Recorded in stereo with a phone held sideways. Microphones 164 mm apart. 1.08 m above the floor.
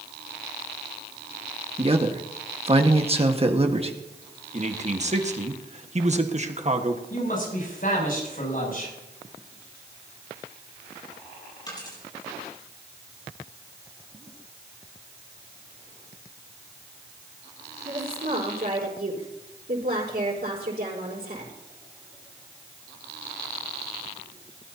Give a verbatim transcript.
The other, finding itself at liberty. In eighteen sixty, he was at the Chicago... You must be famished for lunch. He was a small, dried-up youth, with black hair plastered down on his head.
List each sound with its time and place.
1.8 s a man speaking: 35° right (ahead or behind), 1.5 m
4.5 s a man speaking: 40° right (ahead or behind), 1.4 m
7.1 s a man speaking: 50° left (ahead or behind), 7.5 m
11.7 s a dropped coin: 25° left (ahead or behind), 7 m
17.9 s a woman speaking: 60° right (ahead or behind), 4.5 m